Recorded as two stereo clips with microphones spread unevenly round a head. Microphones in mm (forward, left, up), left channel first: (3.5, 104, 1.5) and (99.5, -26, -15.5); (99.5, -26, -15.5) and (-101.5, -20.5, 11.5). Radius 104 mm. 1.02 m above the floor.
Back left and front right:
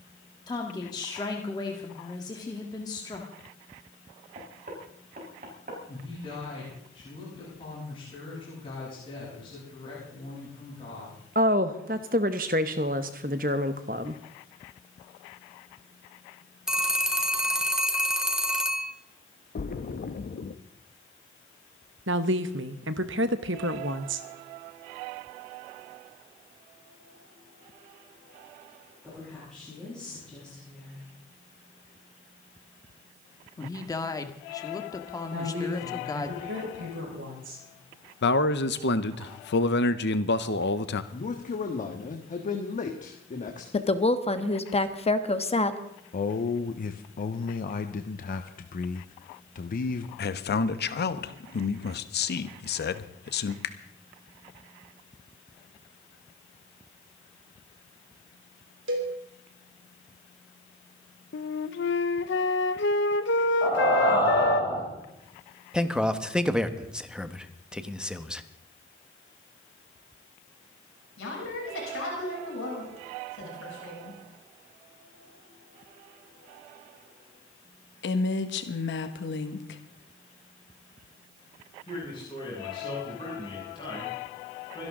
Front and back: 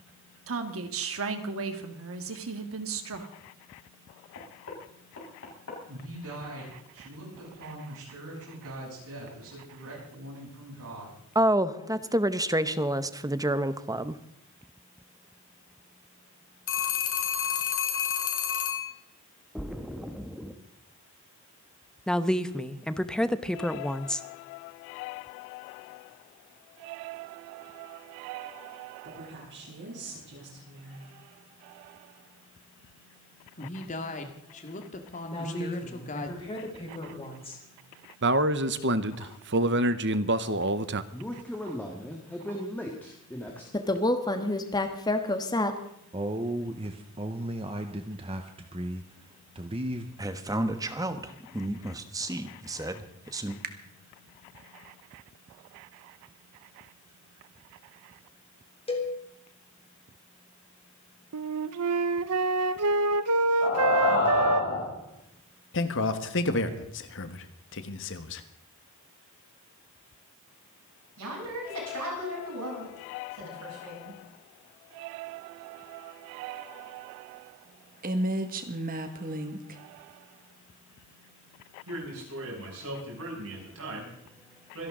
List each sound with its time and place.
0.5 s a woman speaking: 160° right, 1.9 m
4.3 s knocking: 20° right, 5 m
5.9 s a woman speaking: 165° right, 9 m
11.3 s a woman speaking: 105° right, 0.8 m
16.7 s a phone ringing: 35° left, 1.9 m
19.6 s a splash: 90° left, 1.0 m
22.1 s a woman speaking: 85° right, 0.8 m
29.0 s a woman speaking: 145° right, 9.5 m
33.6 s a woman speaking: 55° left, 1.8 m
35.3 s a woman speaking: 65° right, 4 m
38.2 s a man speaking: 140° left, 0.8 m
41.1 s a man speaking: 80° left, 1.6 m
43.7 s a woman speaking: 70° left, 1.3 m
46.1 s a man speaking: 115° left, 0.9 m
50.2 s a man speaking: 100° left, 1.1 m
53.6 s a finger snap: 125° left, 1.0 m
58.9 s a cowbell: 65° right, 3 m
61.3 s a flute: 160° left, 0.6 m
63.6 s breathing: 20° left, 9.5 m
65.7 s a man speaking: 30° left, 1.4 m
71.2 s a woman speaking: 155° left, 8.5 m
78.0 s a woman speaking: 125° left, 1.6 m
81.9 s a man speaking: 165° right, 7 m